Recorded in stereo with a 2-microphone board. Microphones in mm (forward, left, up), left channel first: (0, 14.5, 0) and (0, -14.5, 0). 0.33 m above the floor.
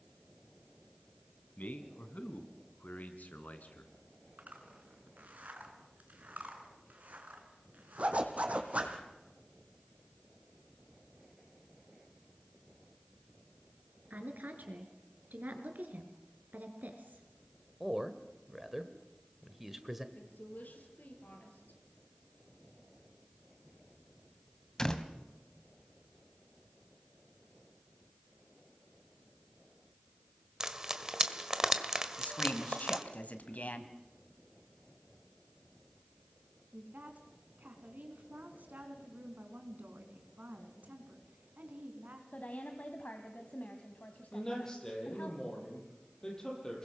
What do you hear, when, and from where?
1.6 s a man speaking: 65° left (ahead or behind), 2.5 m
4.4 s a zipper: 60° right (ahead or behind), 4 m
8.0 s a zipper: 45° right (ahead or behind), 3 m
14.1 s a woman speaking: 75° right (ahead or behind), 4 m
17.8 s a man speaking: 5° right (ahead or behind), 1.4 m
20.1 s a woman speaking: 80° left, 6.5 m
24.8 s a door slam: 20° left (ahead or behind), 1.7 m
30.6 s frying: 20° right (ahead or behind), 1.7 m
32.2 s a man speaking: 60° left (ahead or behind), 2.5 m
36.7 s a woman speaking: 70° right (ahead or behind), 4 m
42.3 s a woman speaking: 65° left (ahead or behind), 2 m
44.3 s a man speaking: 25° left (ahead or behind), 9 m